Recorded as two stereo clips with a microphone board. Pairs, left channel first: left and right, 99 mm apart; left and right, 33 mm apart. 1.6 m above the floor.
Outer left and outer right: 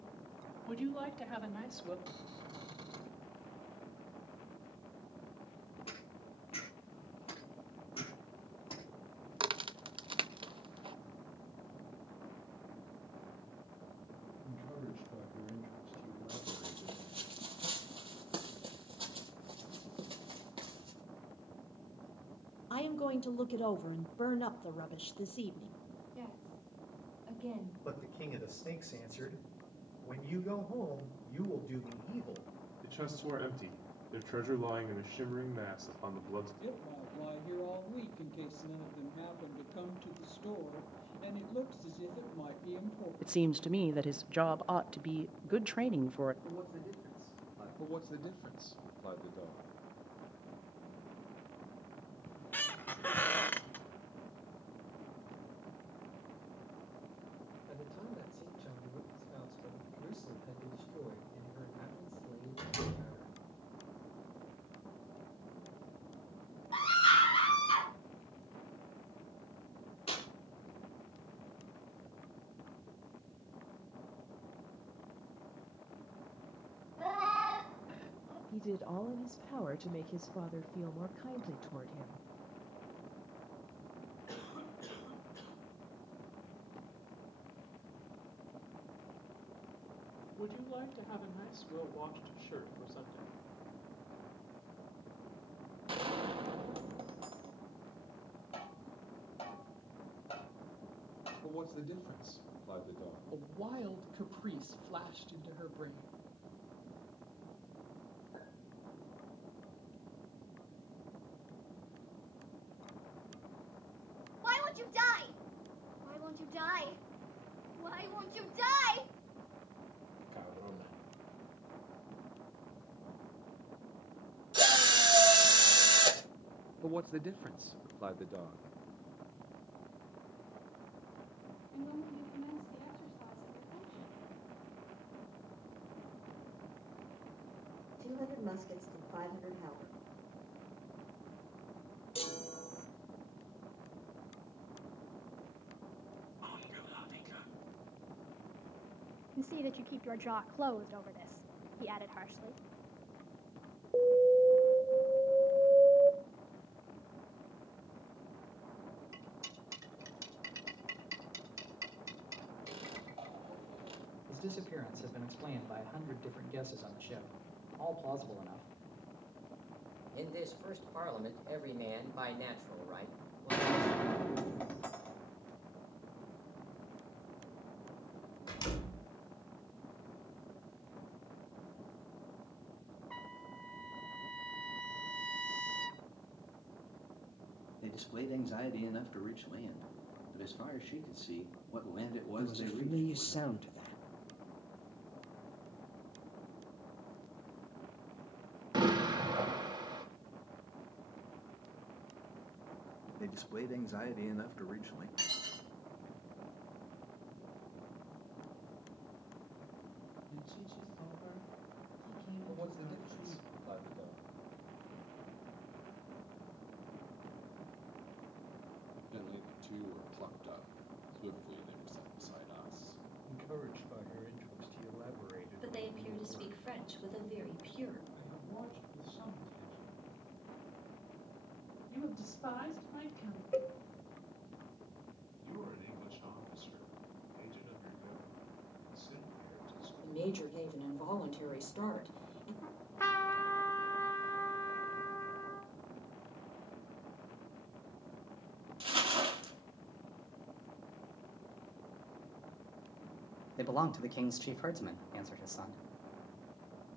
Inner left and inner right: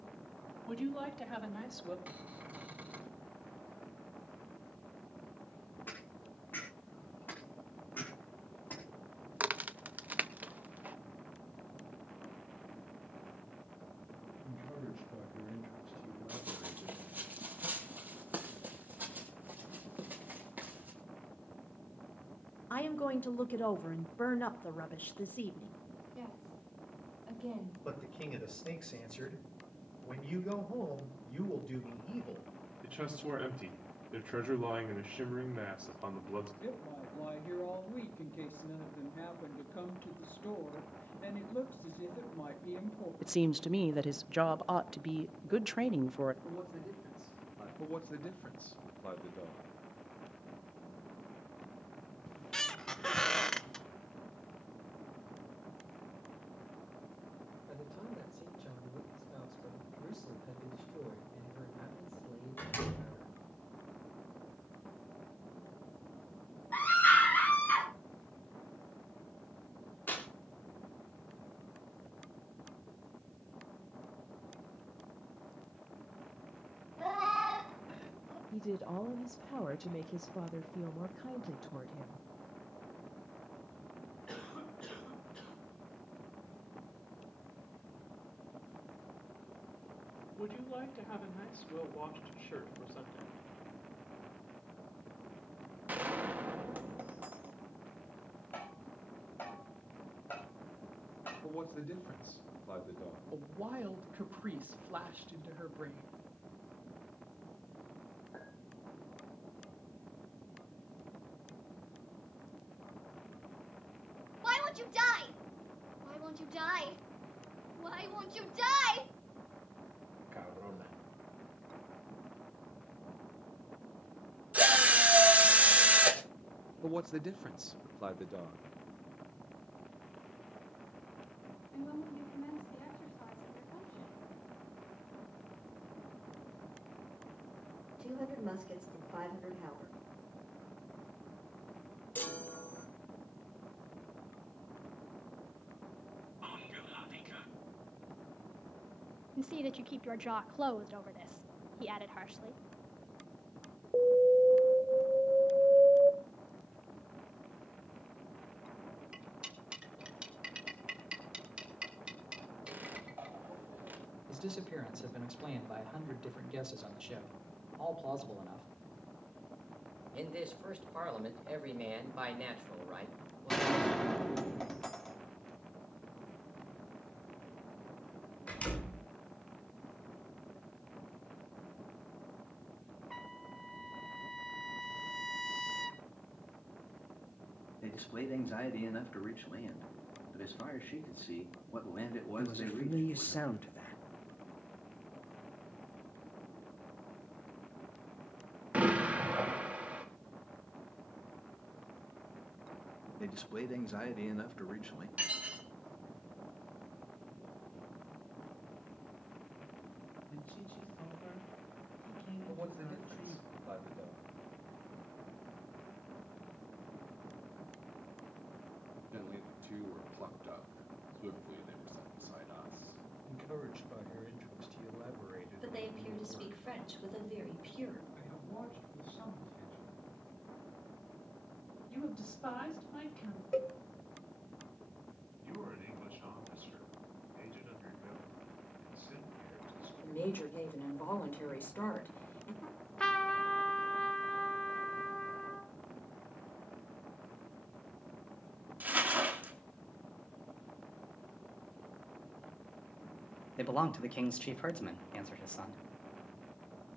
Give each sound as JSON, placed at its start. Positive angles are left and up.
{"t": 0.6, "sound": "a woman speaking", "side_deg": 10, "distance_m": 5.0}
{"t": 2.1, "sound": "a cupboard door", "side_deg": -50, "distance_m": 5.5}
{"t": 5.9, "sound": "footsteps", "side_deg": 75, "distance_m": 6.0}
{"t": 9.3, "sound": "a crack", "side_deg": -55, "distance_m": 0.6}
{"t": 14.4, "sound": "a man speaking", "side_deg": -10, "distance_m": 4.0}
{"t": 16.3, "sound": "running footsteps", "side_deg": -55, "distance_m": 3.0}
{"t": 22.7, "sound": "a woman speaking", "side_deg": 70, "distance_m": 1.1}
{"t": 26.1, "sound": "a woman speaking", "side_deg": -10, "distance_m": 4.0}
{"t": 27.9, "sound": "a man speaking", "side_deg": 25, "distance_m": 3.0}
{"t": 32.8, "sound": "a man speaking", "side_deg": -40, "distance_m": 2.0}
{"t": 36.6, "sound": "a woman speaking", "side_deg": 80, "distance_m": 2.0}
{"t": 43.2, "sound": "a woman speaking", "side_deg": -10, "distance_m": 0.5}
{"t": 46.4, "sound": "a man speaking", "side_deg": -20, "distance_m": 3.5}
{"t": 47.8, "sound": "a man speaking", "side_deg": 50, "distance_m": 1.4}
{"t": 52.3, "sound": "a squeak", "side_deg": 20, "distance_m": 0.6}
{"t": 57.7, "sound": "a man speaking", "side_deg": 5, "distance_m": 3.5}
{"t": 62.6, "sound": "a door slam", "side_deg": 80, "distance_m": 6.5}
{"t": 66.7, "sound": "a scream", "side_deg": 60, "distance_m": 7.5}
{"t": 70.1, "sound": "tearing paper", "side_deg": 75, "distance_m": 4.0}
{"t": 77.0, "sound": "a cat meowing", "side_deg": -10, "distance_m": 1.2}
{"t": 78.5, "sound": "a woman speaking", "side_deg": 10, "distance_m": 0.8}
{"t": 84.3, "sound": "a cough", "side_deg": 30, "distance_m": 10.0}
{"t": 90.4, "sound": "a woman speaking", "side_deg": 50, "distance_m": 2.5}
{"t": 95.9, "sound": "a gunshot", "side_deg": -60, "distance_m": 1.4}
{"t": 98.5, "sound": "tapping", "side_deg": 75, "distance_m": 7.5}
{"t": 101.4, "sound": "a man speaking", "side_deg": 65, "distance_m": 3.5}
{"t": 103.3, "sound": "a woman speaking", "side_deg": -60, "distance_m": 1.8}
{"t": 108.3, "sound": "a clink", "side_deg": 80, "distance_m": 8.0}
{"t": 114.4, "sound": "a shout", "side_deg": -20, "distance_m": 1.6}
{"t": 120.3, "sound": "a man speaking", "side_deg": -75, "distance_m": 2.5}
{"t": 124.5, "sound": "a drill", "side_deg": -50, "distance_m": 2.5}
{"t": 126.8, "sound": "a man speaking", "side_deg": -15, "distance_m": 0.6}
{"t": 131.7, "sound": "a woman speaking", "side_deg": 85, "distance_m": 4.0}
{"t": 138.0, "sound": "a woman speaking", "side_deg": -30, "distance_m": 3.0}
{"t": 142.2, "sound": "a chime", "side_deg": 70, "distance_m": 1.0}
{"t": 146.4, "sound": "whispering", "side_deg": -35, "distance_m": 3.0}
{"t": 149.4, "sound": "a woman speaking", "side_deg": -25, "distance_m": 0.7}
{"t": 153.9, "sound": "an alarm", "side_deg": 0, "distance_m": 1.2}
{"t": 159.1, "sound": "cutlery clinking", "side_deg": -30, "distance_m": 2.5}
{"t": 162.7, "sound": "a squeak", "side_deg": -70, "distance_m": 4.0}
{"t": 164.3, "sound": "a man speaking", "side_deg": -20, "distance_m": 2.5}
{"t": 170.1, "sound": "a man speaking", "side_deg": -35, "distance_m": 3.5}
{"t": 173.5, "sound": "a gunshot", "side_deg": 15, "distance_m": 3.0}
{"t": 178.5, "sound": "a door slam", "side_deg": 45, "distance_m": 5.5}
{"t": 183.1, "sound": "a trumpet", "side_deg": 10, "distance_m": 1.3}
{"t": 187.8, "sound": "a man speaking", "side_deg": 75, "distance_m": 2.5}
{"t": 192.4, "sound": "a man speaking", "side_deg": 70, "distance_m": 1.2}
{"t": 198.7, "sound": "an explosion", "side_deg": -45, "distance_m": 2.5}
{"t": 203.2, "sound": "a man speaking", "side_deg": 25, "distance_m": 1.3}
{"t": 205.2, "sound": "dishes clattering", "side_deg": -45, "distance_m": 2.5}
{"t": 210.3, "sound": "a man speaking", "side_deg": 50, "distance_m": 5.0}
{"t": 212.5, "sound": "a man speaking", "side_deg": -60, "distance_m": 6.0}
{"t": 219.1, "sound": "a man speaking", "side_deg": -75, "distance_m": 2.5}
{"t": 223.3, "sound": "a man speaking", "side_deg": -20, "distance_m": 3.5}
{"t": 225.6, "sound": "a woman speaking", "side_deg": -5, "distance_m": 6.0}
{"t": 228.2, "sound": "a man speaking", "side_deg": 50, "distance_m": 9.0}
{"t": 231.9, "sound": "a woman speaking", "side_deg": 30, "distance_m": 7.5}
{"t": 233.5, "sound": "a cowbell", "side_deg": 20, "distance_m": 1.5}
{"t": 235.4, "sound": "a man speaking", "side_deg": -50, "distance_m": 6.0}
{"t": 240.0, "sound": "a woman speaking", "side_deg": 90, "distance_m": 3.0}
{"t": 242.6, "sound": "a trumpet", "side_deg": 25, "distance_m": 1.7}
{"t": 248.8, "sound": "crumpling", "side_deg": -60, "distance_m": 2.5}
{"t": 253.6, "sound": "a man speaking", "side_deg": 40, "distance_m": 1.6}